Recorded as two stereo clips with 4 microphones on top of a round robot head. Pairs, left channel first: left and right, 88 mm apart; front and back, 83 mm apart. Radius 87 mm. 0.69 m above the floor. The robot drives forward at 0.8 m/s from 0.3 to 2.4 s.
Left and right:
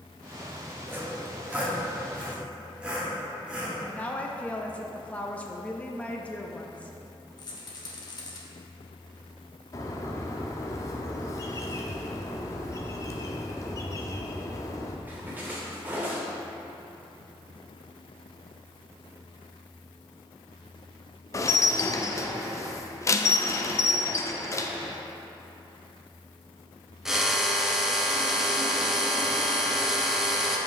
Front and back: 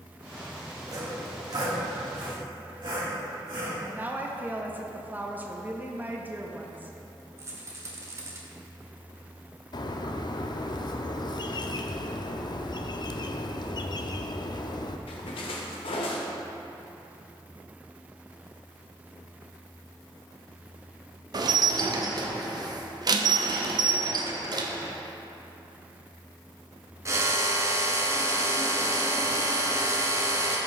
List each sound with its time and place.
0.9 s sawing: 150° right, 1.4 m; by 3.7 s 165° right, 2.5 m
3.8 s a woman speaking: 145° left, 0.9 m
7.4 s a rattle: 130° left, 2 m
9.7 s a bird: 30° left, 0.5 m
15.1 s a splash: 15° right, 0.7 m
21.3 s dishes clattering: 145° left, 0.7 m
27.1 s a drill: 170° right, 1.3 m